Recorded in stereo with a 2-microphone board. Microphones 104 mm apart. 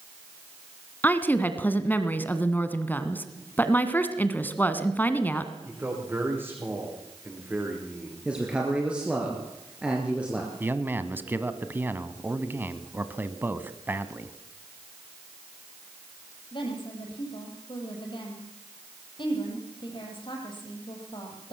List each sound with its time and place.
1.0 s a woman speaking: 15° left (ahead or behind), 1.7 m
5.7 s a man speaking: 20° right (ahead or behind), 9 m
8.2 s a man speaking: 10° right (ahead or behind), 3 m
10.6 s a man speaking: 20° right (ahead or behind), 1.3 m
16.5 s a woman speaking: 45° left (ahead or behind), 6.5 m